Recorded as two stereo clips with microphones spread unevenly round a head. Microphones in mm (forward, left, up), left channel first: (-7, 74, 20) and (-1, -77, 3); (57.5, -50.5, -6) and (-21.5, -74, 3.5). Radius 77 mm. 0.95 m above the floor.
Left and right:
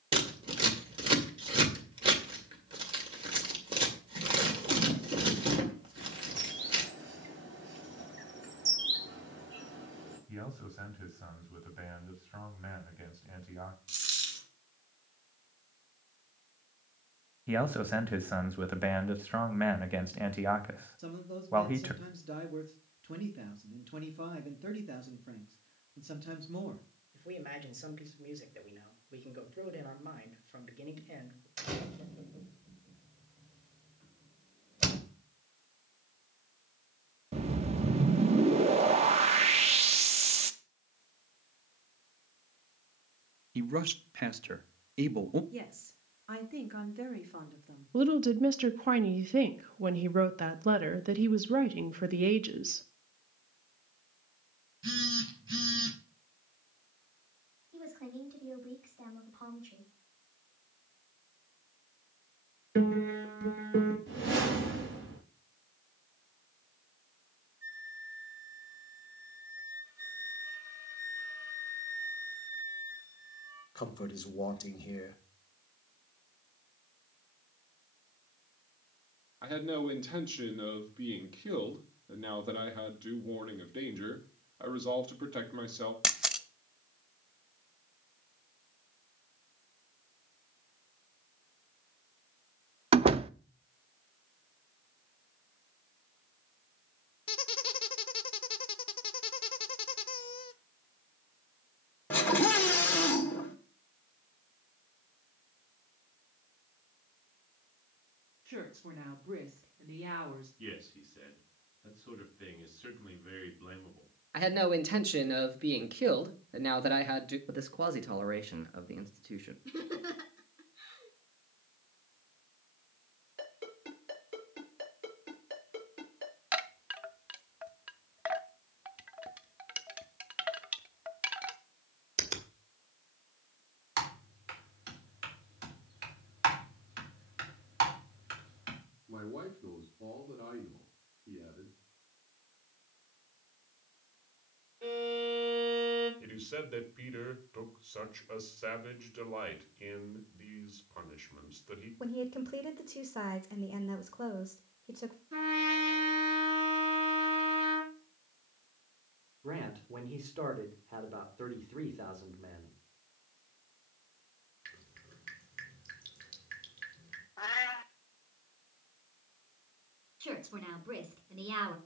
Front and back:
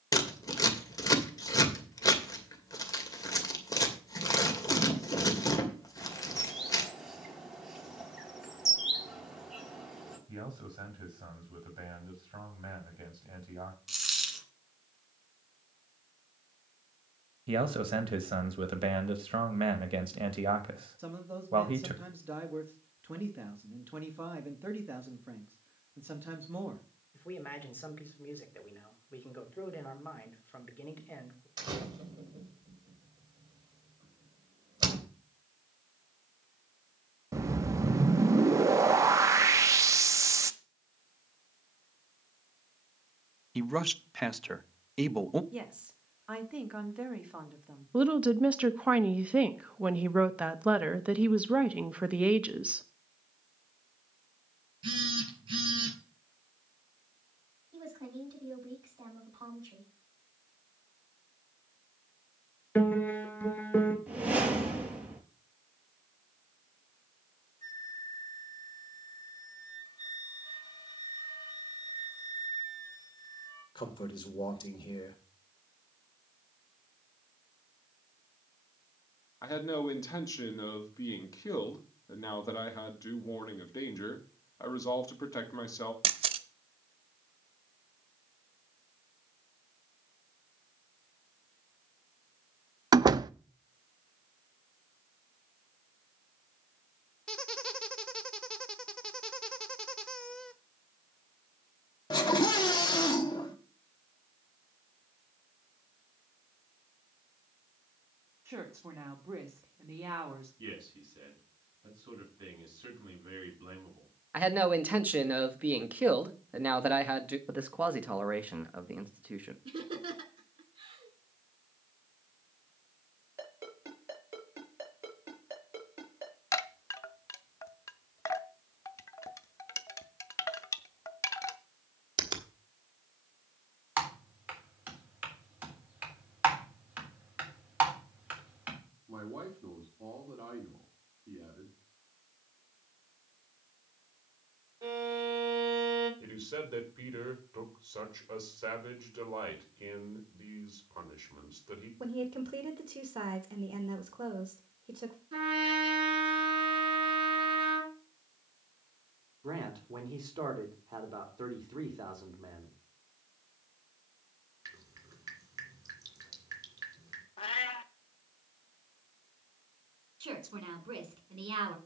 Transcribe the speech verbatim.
He also sent his sons with a band of strong men against Antiochus. He also sent his sons with a band of strong men against Antiochus. Some of those men sometimes die worth twenty thousand and twenty-five and thirty thousand francs, and sometimes more. If we imagine some piece of music that we know, we can go through it in our mind from beginning to end. He rushed past her, able... Oh. Yes, I think I'm very fond of them. Little did Mister Quiney think, when he wrote that letter, that he was writing for the ages. He was clinging to the oblique stem of a palm tree. Comfort is wanting here. I had no intention of being killed, and now that I had due warning of danger, I resolved to protect myself. Shirts were now brisk, and the hours... Yes, he said. That sort of thing is certainly very blamable. I had no intention of being killed, and now that I had to... But this quasi-toleration of the institution. My wife knows all that I know, he added. It is said that Peter took such a savage delight in these punishments that he... When he had completed the two sides and the end that was closed, he took... Grant, when he started, had about thirty-three thousand men. Shirts were now brisk, and the hour...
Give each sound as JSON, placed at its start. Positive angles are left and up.
{"t": 0.1, "sound": "scissors", "azimuth_deg": -30, "distance_m": 2.0}
{"t": 6.0, "sound": "a bird", "azimuth_deg": -80, "distance_m": 4.5}
{"t": 10.3, "sound": "a man speaking", "azimuth_deg": -135, "distance_m": 6.5}
{"t": 13.9, "sound": "a dropped coin", "azimuth_deg": -80, "distance_m": 2.5}
{"t": 17.5, "sound": "a man speaking", "azimuth_deg": -165, "distance_m": 1.1}
{"t": 21.0, "sound": "a man speaking", "azimuth_deg": -100, "distance_m": 1.6}
{"t": 27.1, "sound": "a man speaking", "azimuth_deg": -50, "distance_m": 3.0}
{"t": 31.6, "sound": "a door slam", "azimuth_deg": -130, "distance_m": 4.0}
{"t": 37.3, "sound": "a whoosh", "azimuth_deg": -115, "distance_m": 0.6}
{"t": 43.5, "sound": "a man speaking", "azimuth_deg": -70, "distance_m": 0.8}
{"t": 45.5, "sound": "a woman speaking", "azimuth_deg": -85, "distance_m": 2.0}
{"t": 47.9, "sound": "a woman speaking", "azimuth_deg": -85, "distance_m": 0.8}
{"t": 54.8, "sound": "a phone buzzing", "azimuth_deg": -145, "distance_m": 5.5}
{"t": 57.7, "sound": "a woman speaking", "azimuth_deg": -125, "distance_m": 6.5}
{"t": 62.8, "sound": "a piano", "azimuth_deg": -55, "distance_m": 2.5}
{"t": 64.1, "sound": "a whoosh", "azimuth_deg": -95, "distance_m": 4.5}
{"t": 67.6, "sound": "a flute", "azimuth_deg": -15, "distance_m": 2.5}
{"t": 73.8, "sound": "a man speaking", "azimuth_deg": 25, "distance_m": 1.8}
{"t": 79.4, "sound": "a man speaking", "azimuth_deg": -25, "distance_m": 1.7}
{"t": 86.0, "sound": "a camera shutter", "azimuth_deg": -175, "distance_m": 0.7}
{"t": 92.9, "sound": "a door slam", "azimuth_deg": -130, "distance_m": 0.6}
{"t": 97.3, "sound": "a squeak", "azimuth_deg": 100, "distance_m": 0.6}
{"t": 102.1, "sound": "a scream", "azimuth_deg": 10, "distance_m": 1.6}
{"t": 108.5, "sound": "a woman speaking", "azimuth_deg": -105, "distance_m": 2.0}
{"t": 110.6, "sound": "a man speaking", "azimuth_deg": -130, "distance_m": 6.5}
{"t": 114.3, "sound": "a man speaking", "azimuth_deg": -90, "distance_m": 1.5}
{"t": 117.5, "sound": "a man speaking", "azimuth_deg": -90, "distance_m": 1.1}
{"t": 119.7, "sound": "laughter", "azimuth_deg": -150, "distance_m": 3.0}
{"t": 123.4, "sound": "a ringtone", "azimuth_deg": -110, "distance_m": 6.5}
{"t": 126.5, "sound": "a chime", "azimuth_deg": -5, "distance_m": 0.6}
{"t": 132.2, "sound": "a finger snap", "azimuth_deg": -135, "distance_m": 1.4}
{"t": 134.0, "sound": "typing on a keyboard", "azimuth_deg": -95, "distance_m": 3.5}
{"t": 139.1, "sound": "a man speaking", "azimuth_deg": -100, "distance_m": 3.0}
{"t": 144.8, "sound": "a violin", "azimuth_deg": -120, "distance_m": 3.5}
{"t": 146.2, "sound": "a man speaking", "azimuth_deg": -125, "distance_m": 4.0}
{"t": 152.0, "sound": "a woman speaking", "azimuth_deg": -140, "distance_m": 1.4}
{"t": 155.3, "sound": "a trumpet", "azimuth_deg": -145, "distance_m": 6.0}
{"t": 159.4, "sound": "a man speaking", "azimuth_deg": -130, "distance_m": 2.5}
{"t": 164.7, "sound": "dripping", "azimuth_deg": -125, "distance_m": 3.0}
{"t": 167.4, "sound": "a cat meowing", "azimuth_deg": 25, "distance_m": 0.6}
{"t": 170.2, "sound": "a woman speaking", "azimuth_deg": -145, "distance_m": 3.5}